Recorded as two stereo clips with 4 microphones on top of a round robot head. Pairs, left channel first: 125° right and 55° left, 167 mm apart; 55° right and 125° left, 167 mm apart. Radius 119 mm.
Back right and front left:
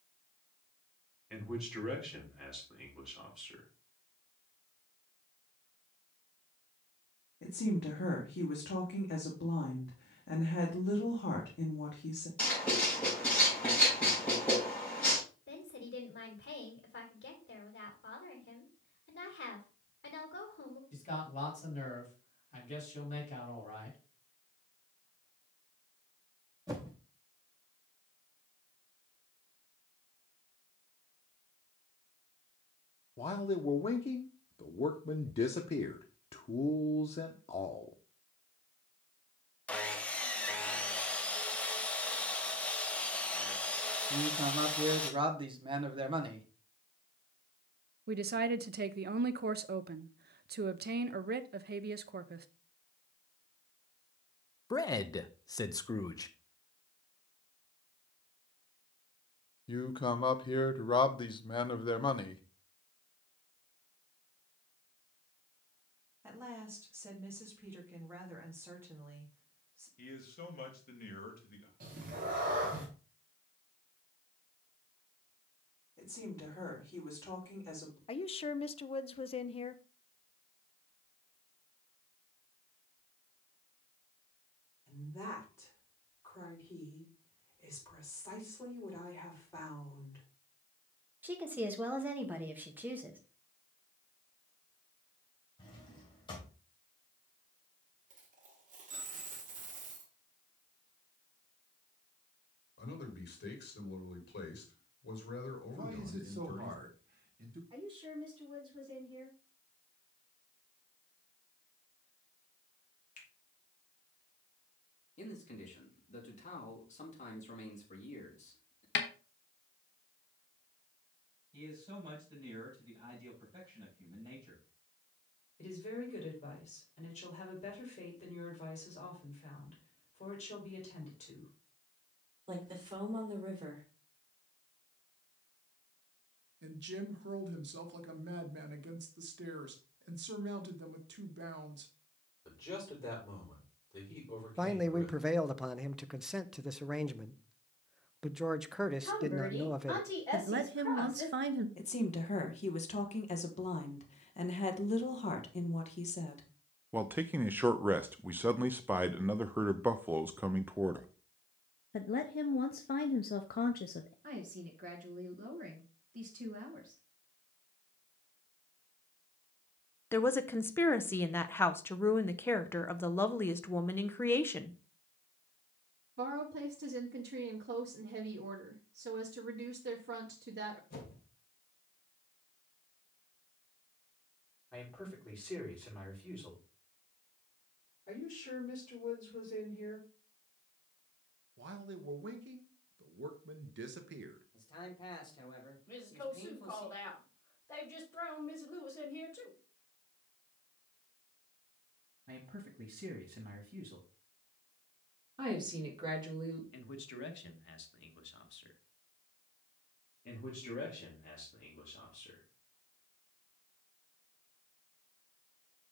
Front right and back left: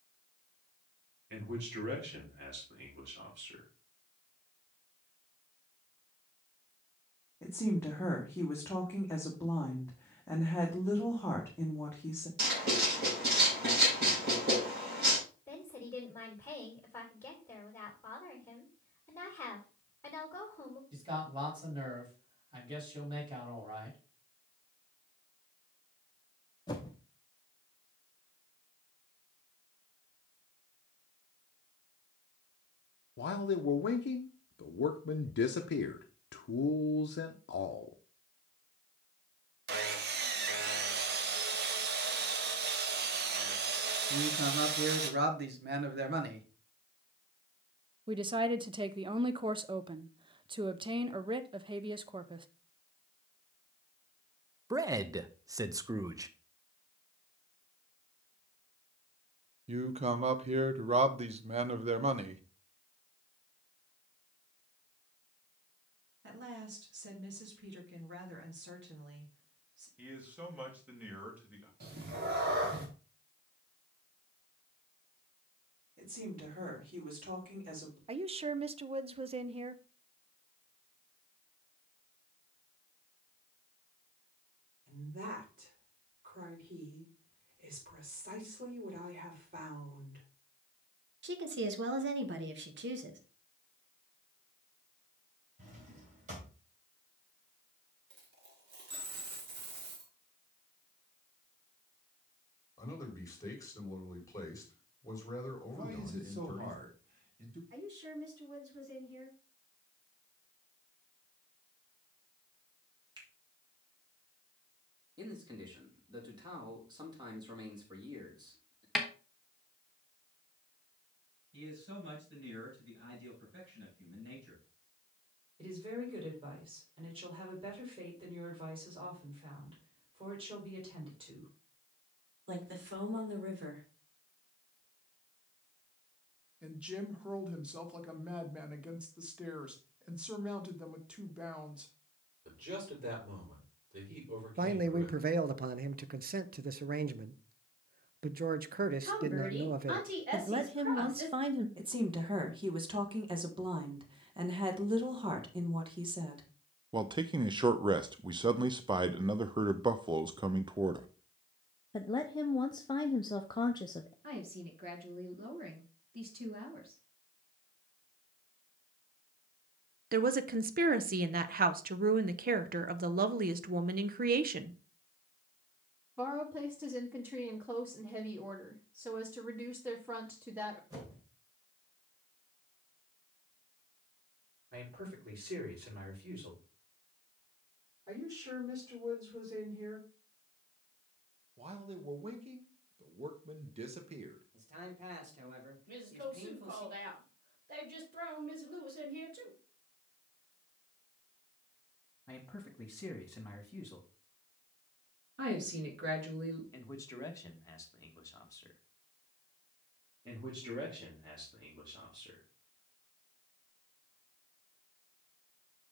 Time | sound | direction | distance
1.3 | a man speaking | 140° left | 3.5 m
7.4 | a woman speaking | 130° right | 1.4 m
12.4 | writing | 155° left | 5 m
15.5 | a woman speaking | 135° right | 2.5 m
20.9 | a man speaking | 170° right | 3.5 m
26.7 | a whoosh | straight ahead | 0.7 m
33.2 | a man speaking | 70° right | 0.6 m
39.7 | sawing | 155° left | 0.9 m
44.1 | a man speaking | 115° left | 1.3 m
48.1 | a woman speaking | 65° left | 0.6 m
54.7 | a man speaking | straight behind | 0.6 m
59.7 | a man speaking | 175° left | 0.8 m
66.2 | a woman speaking | 130° left | 2.5 m
70.0 | a man speaking | 155° right | 2 m
71.8 | a cat meowing | 95° left | 1.2 m
76.0 | a woman speaking | 160° left | 5 m
78.1 | a woman speaking | straight behind | 0.6 m
84.9 | a woman speaking | 160° left | 5 m
91.2 | a woman speaking | 135° left | 1.2 m
95.6 | a drawer | 170° left | 2.5 m
98.1 | a dropped coin | 100° left | 1.2 m
102.8 | a man speaking | 125° right | 2.5 m
105.8 | a man speaking | 90° left | 2.5 m
107.7 | a woman speaking | 120° left | 4.5 m
113.2 | a finger snap | 170° right | 2.5 m
115.2 | a man speaking | 170° right | 3 m
119.0 | a snare drum | 145° right | 1.0 m
121.5 | a man speaking | 120° left | 4.5 m
125.6 | a woman speaking | 175° right | 3.5 m
132.5 | a woman speaking | 120° left | 3.5 m
136.6 | a woman speaking | 40° left | 1.3 m
142.4 | a man speaking | 165° left | 5.5 m
144.6 | a man speaking | 140° left | 0.6 m
149.0 | a woman speaking | 160° left | 4.5 m
150.3 | a woman speaking | 65° left | 0.8 m
151.8 | a woman speaking | 175° right | 1.4 m
156.9 | a man speaking | 120° left | 0.6 m
161.9 | a woman speaking | 115° right | 0.6 m
164.2 | a woman speaking | 95° left | 1.5 m
170.1 | a woman speaking | 160° left | 0.7 m
176.2 | a woman speaking | 45° left | 1.0 m
180.9 | a whoosh | 165° right | 2.5 m
184.7 | a man speaking | 150° left | 5 m
188.1 | a woman speaking | 175° right | 3.5 m
191.6 | a man speaking | 70° left | 0.9 m
194.5 | a man speaking | 170° left | 2.5 m
195.9 | a woman speaking | 160° left | 4 m
202.3 | a man speaking | 20° left | 1.6 m
205.4 | a woman speaking | 120° left | 2.5 m
206.7 | a man speaking | 130° right | 1.4 m
210.2 | a man speaking | 170° right | 2 m